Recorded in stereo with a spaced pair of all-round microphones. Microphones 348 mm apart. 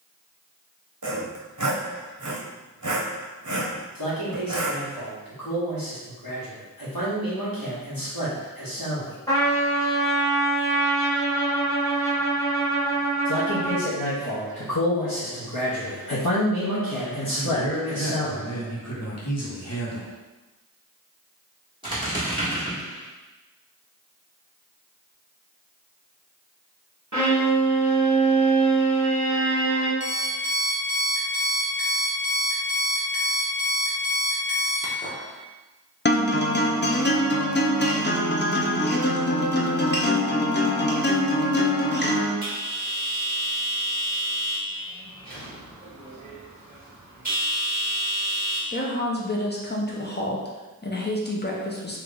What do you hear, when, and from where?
1.0 s sawing: 55° right (ahead or behind), 0.9 m
4.0 s a man speaking: 75° left (ahead or behind), 1.3 m
9.3 s a trumpet: 10° left (ahead or behind), 1.0 m
13.2 s a man speaking: 70° left (ahead or behind), 1.0 m
17.4 s a man speaking: 45° left (ahead or behind), 1.0 m
21.8 s a squeak: 15° right (ahead or behind), 1.7 m
27.1 s a violin: 55° right (ahead or behind), 1.6 m
30.0 s an alarm clock: 20° left (ahead or behind), 0.8 m
36.0 s a guitar: 30° left (ahead or behind), 0.6 m
42.4 s a bell: 25° right (ahead or behind), 2.0 m
48.7 s a woman speaking: 30° left (ahead or behind), 0.6 m